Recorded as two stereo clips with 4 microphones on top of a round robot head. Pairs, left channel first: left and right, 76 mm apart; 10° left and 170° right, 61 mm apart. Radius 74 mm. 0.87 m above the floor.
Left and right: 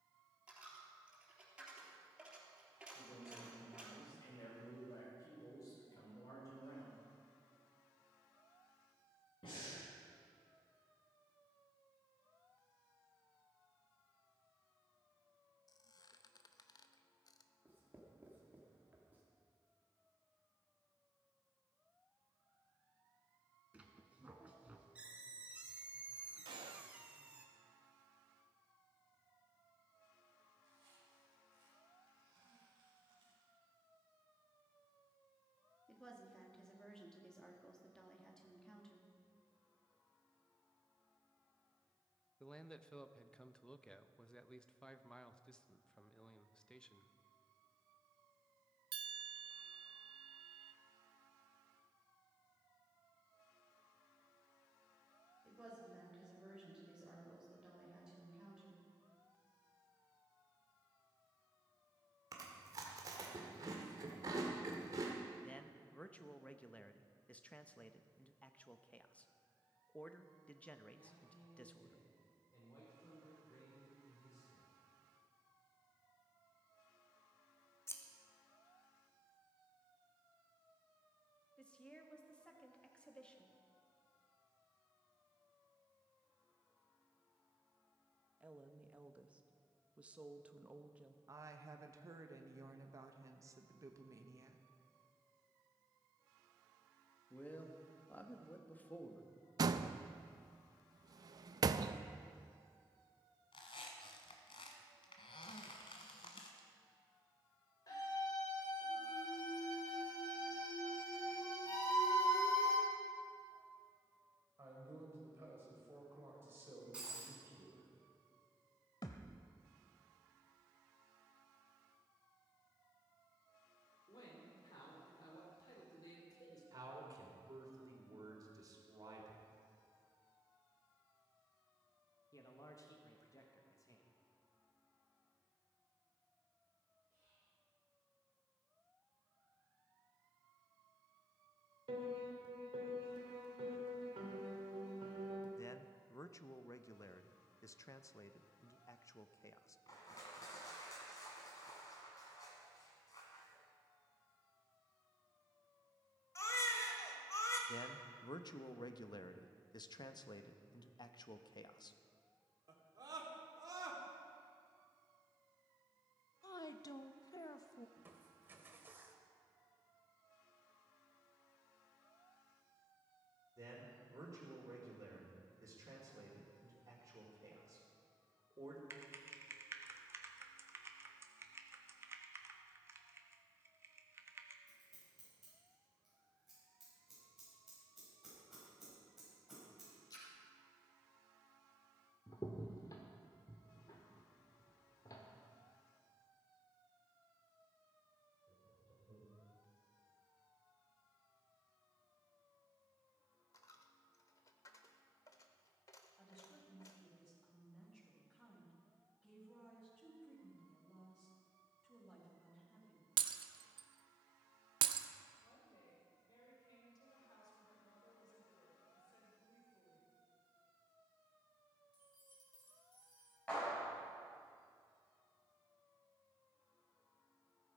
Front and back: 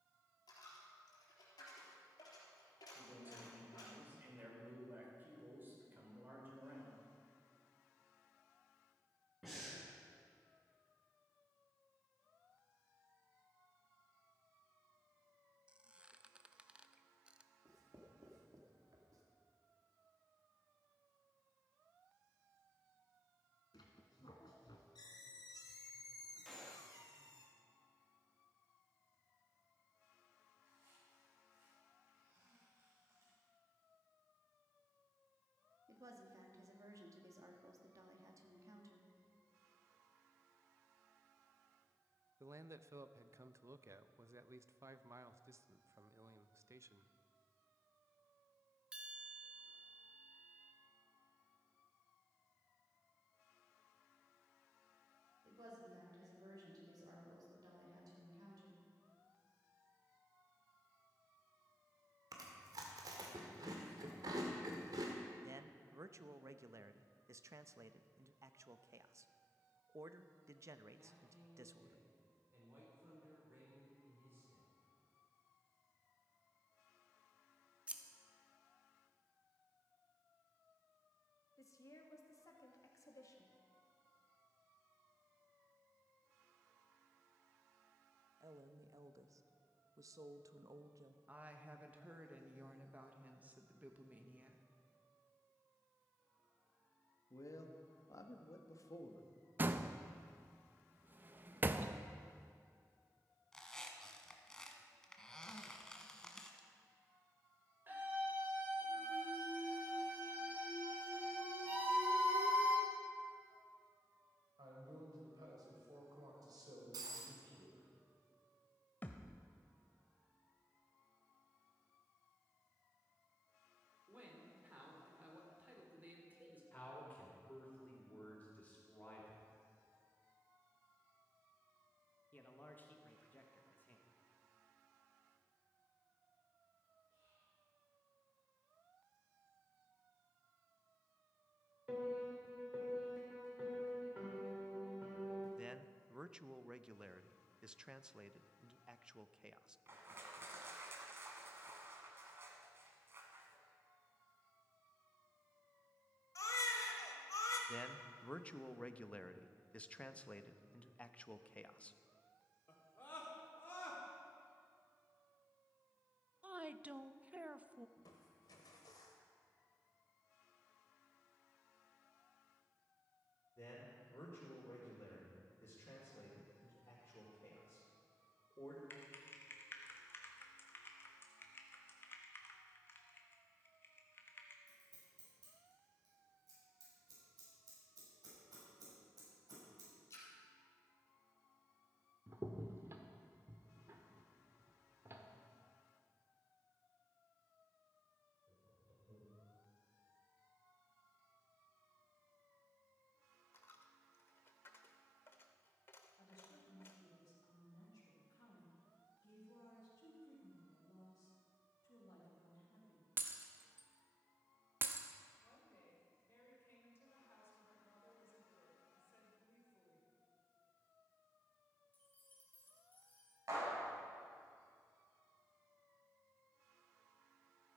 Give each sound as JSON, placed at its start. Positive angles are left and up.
{"t": 0.5, "sound": "a dropped coin", "azimuth_deg": -15, "distance_m": 3.5}
{"t": 2.9, "sound": "a man speaking", "azimuth_deg": 135, "distance_m": 4.5}
{"t": 9.4, "sound": "breathing", "azimuth_deg": 105, "distance_m": 7.0}
{"t": 15.7, "sound": "a squeak", "azimuth_deg": 120, "distance_m": 0.7}
{"t": 17.6, "sound": "writing", "azimuth_deg": -160, "distance_m": 2.0}
{"t": 23.7, "sound": "a squeak", "azimuth_deg": -20, "distance_m": 1.1}
{"t": 26.4, "sound": "a gunshot", "azimuth_deg": -80, "distance_m": 0.7}
{"t": 30.6, "sound": "a squeak", "azimuth_deg": -125, "distance_m": 7.0}
{"t": 35.9, "sound": "a woman speaking", "azimuth_deg": 170, "distance_m": 1.9}
{"t": 42.4, "sound": "a man speaking", "azimuth_deg": 165, "distance_m": 0.6}
{"t": 48.9, "sound": "a bell", "azimuth_deg": -95, "distance_m": 0.5}
{"t": 55.4, "sound": "a woman speaking", "azimuth_deg": -170, "distance_m": 4.5}
{"t": 62.3, "sound": "chewing", "azimuth_deg": -140, "distance_m": 1.6}
{"t": 65.4, "sound": "a man speaking", "azimuth_deg": 160, "distance_m": 0.7}
{"t": 71.0, "sound": "a man speaking", "azimuth_deg": 145, "distance_m": 4.0}
{"t": 77.9, "sound": "scissors", "azimuth_deg": 130, "distance_m": 1.2}
{"t": 81.6, "sound": "a woman speaking", "azimuth_deg": 15, "distance_m": 2.0}
{"t": 88.4, "sound": "a woman speaking", "azimuth_deg": -160, "distance_m": 0.8}
{"t": 91.3, "sound": "a woman speaking", "azimuth_deg": -115, "distance_m": 1.1}
{"t": 97.3, "sound": "a man speaking", "azimuth_deg": 25, "distance_m": 1.5}
{"t": 99.6, "sound": "a door slam", "azimuth_deg": -115, "distance_m": 0.6}
{"t": 103.5, "sound": "a squeak", "azimuth_deg": 90, "distance_m": 1.2}
{"t": 107.9, "sound": "a scream", "azimuth_deg": 135, "distance_m": 5.0}
{"t": 114.6, "sound": "a man speaking", "azimuth_deg": -155, "distance_m": 3.5}
{"t": 116.9, "sound": "breaking glass", "azimuth_deg": -170, "distance_m": 2.0}
{"t": 119.0, "sound": "a thud", "azimuth_deg": 65, "distance_m": 0.8}
{"t": 124.1, "sound": "a man speaking", "azimuth_deg": 130, "distance_m": 3.5}
{"t": 126.7, "sound": "a man speaking", "azimuth_deg": -55, "distance_m": 3.0}
{"t": 132.3, "sound": "a man speaking", "azimuth_deg": 60, "distance_m": 1.3}
{"t": 137.1, "sound": "whispering", "azimuth_deg": -150, "distance_m": 4.5}
{"t": 141.9, "sound": "a piano", "azimuth_deg": -100, "distance_m": 2.5}
{"t": 145.6, "sound": "a man speaking", "azimuth_deg": 115, "distance_m": 0.6}
{"t": 149.9, "sound": "crushing", "azimuth_deg": 145, "distance_m": 1.6}
{"t": 156.3, "sound": "a baby crying", "azimuth_deg": 40, "distance_m": 1.7}
{"t": 157.7, "sound": "a man speaking", "azimuth_deg": 75, "distance_m": 0.9}
{"t": 162.7, "sound": "a scream", "azimuth_deg": -55, "distance_m": 2.0}
{"t": 166.4, "sound": "a woman speaking", "azimuth_deg": 125, "distance_m": 0.6}
{"t": 168.0, "sound": "crushing", "azimuth_deg": -25, "distance_m": 1.2}
{"t": 173.6, "sound": "a man speaking", "azimuth_deg": -45, "distance_m": 2.5}
{"t": 178.9, "sound": "typing on a keyboard", "azimuth_deg": -40, "distance_m": 1.4}
{"t": 184.7, "sound": "scissors", "azimuth_deg": -175, "distance_m": 6.5}
{"t": 190.1, "sound": "a splash", "azimuth_deg": 50, "distance_m": 4.0}
{"t": 192.3, "sound": "a crack", "azimuth_deg": 140, "distance_m": 1.2}
{"t": 198.5, "sound": "laughter", "azimuth_deg": -135, "distance_m": 4.0}
{"t": 203.5, "sound": "a dropped coin", "azimuth_deg": 50, "distance_m": 0.7}
{"t": 206.2, "sound": "a woman speaking", "azimuth_deg": 5, "distance_m": 4.5}
{"t": 213.2, "sound": "breaking glass", "azimuth_deg": -110, "distance_m": 0.6}
{"t": 215.4, "sound": "a woman speaking", "azimuth_deg": 60, "distance_m": 3.5}
{"t": 221.9, "sound": "keys jangling", "azimuth_deg": 70, "distance_m": 5.0}
{"t": 223.5, "sound": "a clap", "azimuth_deg": 165, "distance_m": 6.0}